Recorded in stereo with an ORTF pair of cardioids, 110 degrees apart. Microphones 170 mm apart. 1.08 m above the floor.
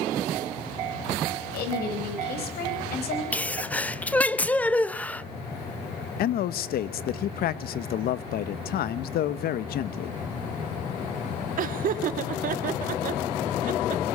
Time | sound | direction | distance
1.5 | a woman speaking | 65° left | 5 m
3.3 | a sneeze | 10° left | 0.9 m
6.2 | a man speaking | 65° left | 1.1 m
11.6 | laughter | 55° right | 2.5 m